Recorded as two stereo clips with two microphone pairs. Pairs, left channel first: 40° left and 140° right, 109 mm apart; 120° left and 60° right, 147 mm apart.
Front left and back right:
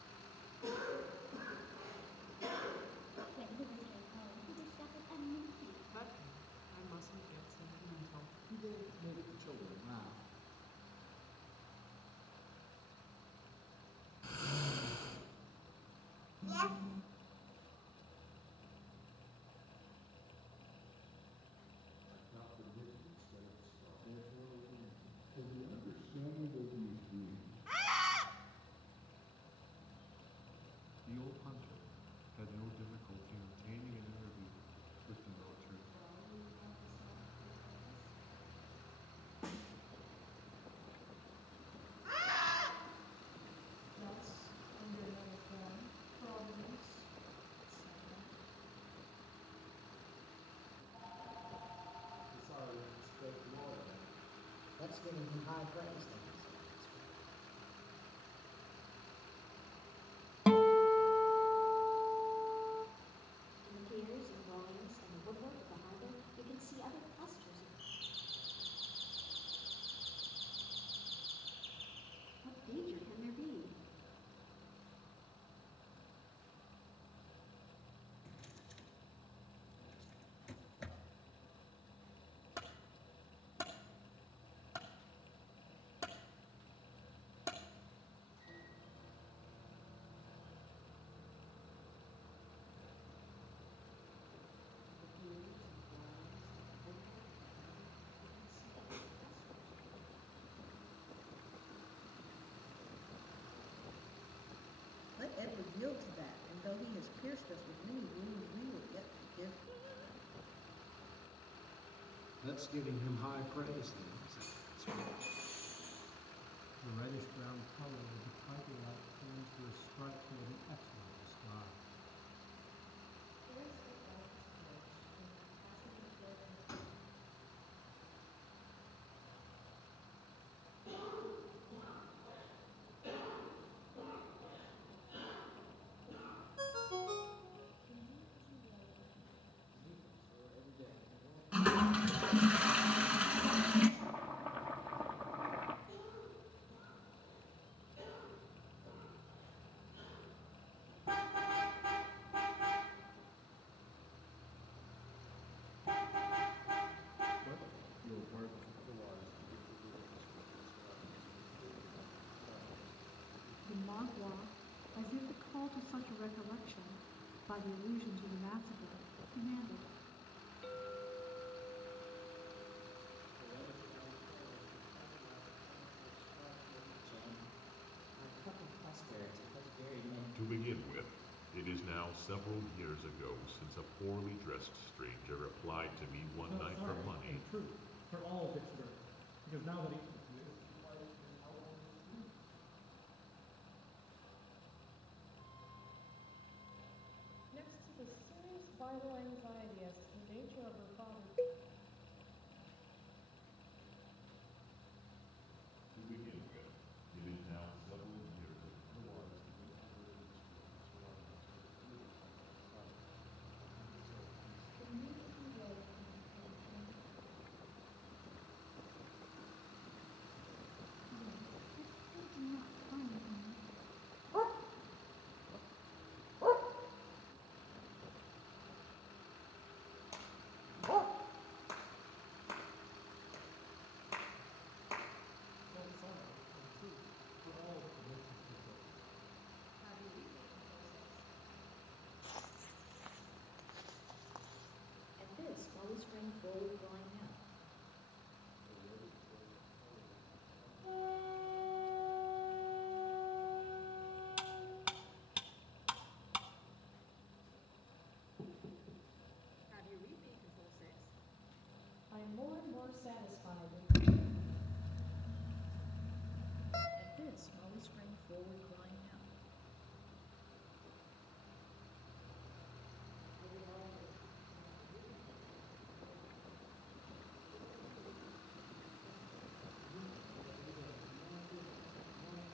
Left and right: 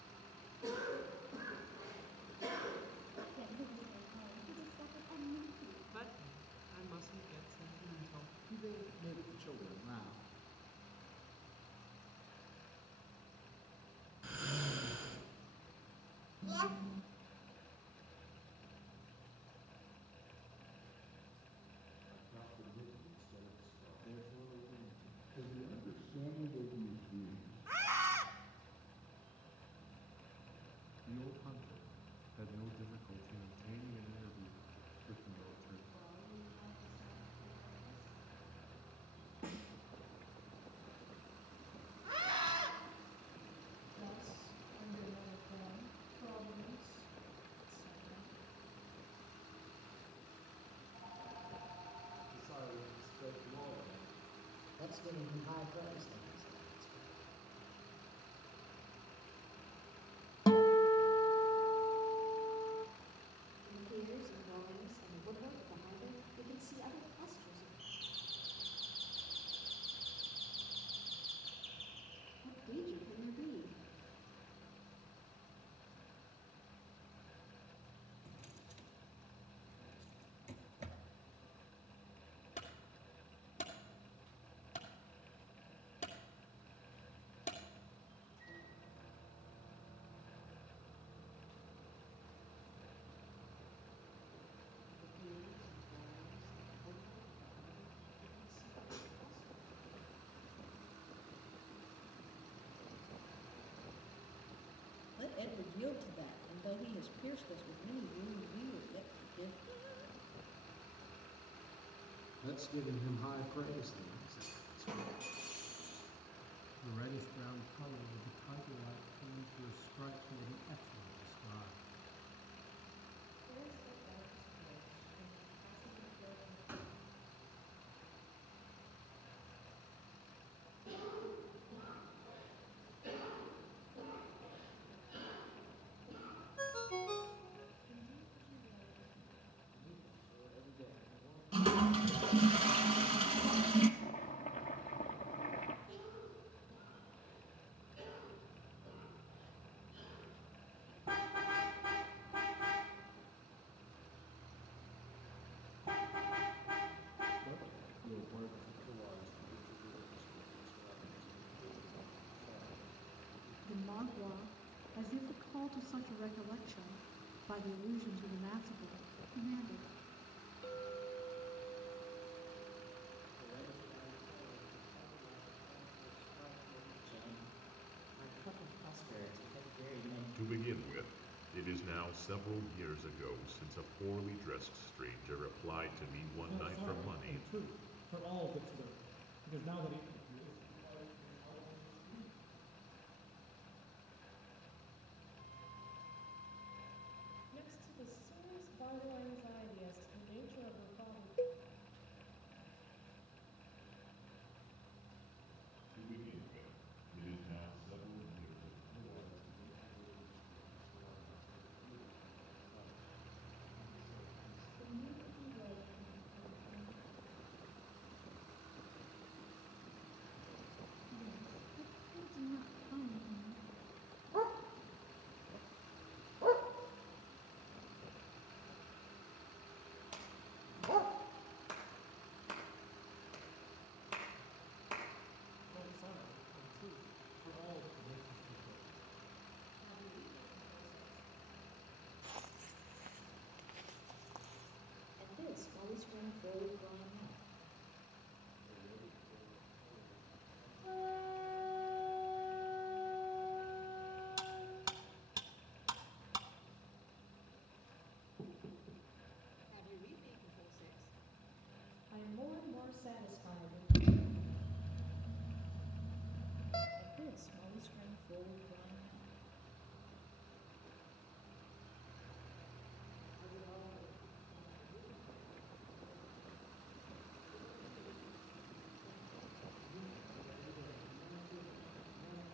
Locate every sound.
0.6 s a cough: 110° right, 1.6 m
3.4 s a woman speaking: 60° right, 5 m
5.9 s a woman speaking: 15° left, 1.3 m
8.5 s a man speaking: 140° right, 2 m
14.2 s snoring: straight ahead, 1.9 m
16.4 s a child speaking: 100° right, 0.8 m
22.1 s a man speaking: 115° right, 4 m
24.0 s a man speaking: 150° right, 3.5 m
25.4 s a man speaking: 140° right, 4.5 m
27.7 s a scream: 75° right, 1.1 m
31.1 s a man speaking: 90° right, 1.4 m
35.9 s a woman speaking: 120° right, 8.5 m
39.4 s a snare drum: 50° right, 2 m
42.0 s a scream: 105° right, 1.9 m
44.0 s a woman speaking: 15° right, 2.5 m
50.7 s a phone ringing: 35° right, 8.5 m
52.3 s a man speaking: 125° right, 5.5 m
54.8 s a man speaking: 40° right, 4 m
60.5 s a guitar: 150° left, 0.6 m
63.6 s a woman speaking: 45° right, 4 m
67.8 s a doorbell: 145° right, 6 m
72.4 s a woman speaking: 160° left, 1.9 m
78.2 s a drawer: 45° right, 1.6 m
82.6 s a clunk: 155° left, 2.5 m
88.4 s a microwave: 115° right, 5.5 m
94.9 s a woman speaking: 125° right, 5.5 m
98.9 s a snare drum: 170° left, 0.8 m
105.2 s a woman speaking: 165° left, 1.8 m
109.7 s singing: 115° right, 0.9 m
112.4 s a man speaking: 140° left, 1.4 m
114.4 s a clunk: 70° right, 3.5 m
116.8 s a man speaking: 70° left, 1.2 m
123.5 s a woman speaking: 110° right, 6.5 m
126.7 s a gunshot: 10° left, 0.7 m
130.8 s a cough: 70° right, 4.5 m
136.6 s a ringtone: 160° right, 1.0 m
137.9 s a woman speaking: 70° right, 4 m
139.7 s a man speaking: 140° right, 6 m
141.5 s a toilet flushing: 70° right, 1.0 m
144.0 s chopping: 145° left, 1.1 m
145.9 s a cough: 80° right, 4.5 m
151.0 s a car horn: 110° right, 6 m
157.4 s a man speaking: 85° right, 2 m
158.8 s a man speaking: 100° right, 3.5 m
163.7 s a woman speaking: 30° right, 1.3 m
170.6 s a clink: 120° left, 0.7 m
173.4 s a man speaking: 140° right, 6.5 m
177.0 s a woman speaking: 100° right, 5 m
180.3 s a man speaking: 10° right, 1.5 m
186.4 s a man speaking: 75° right, 1.8 m
190.1 s a man speaking: 40° right, 9 m
195.4 s a flute: 155° right, 2.5 m
197.5 s a woman speaking: 145° left, 3.5 m
201.4 s a cowbell: 135° left, 0.6 m
205.9 s a man speaking: 35° right, 5.5 m
208.9 s a man speaking: 145° left, 3.5 m
214.8 s a woman speaking: 30° right, 3 m
221.1 s a woman speaking: 85° right, 1.6 m
224.3 s a dog barking: 65° right, 1.7 m
230.1 s a clap: 85° right, 3.5 m
235.6 s a man speaking: 150° right, 6 m
238.0 s a man speaking: 30° right, 7.5 m
239.8 s a woman speaking: 120° left, 1.8 m
242.2 s footsteps: straight ahead, 0.6 m; by 244.8 s 100° right, 1.9 m
245.2 s a woman speaking: 40° right, 3.5 m
248.7 s a man speaking: 30° right, 8.5 m
250.8 s a flute: 115° right, 3 m
254.4 s cutlery clinking: 80° right, 0.7 m
258.4 s knocking: 105° right, 1.7 m
259.7 s a woman speaking: 150° left, 2 m
262.1 s a woman speaking: 70° right, 6 m
263.9 s an alarm: 95° left, 1.2 m
267.0 s a woman speaking: 55° right, 1.9 m
273.4 s a woman speaking: 155° right, 6.5 m
279.8 s a man speaking: 50° right, 4.5 m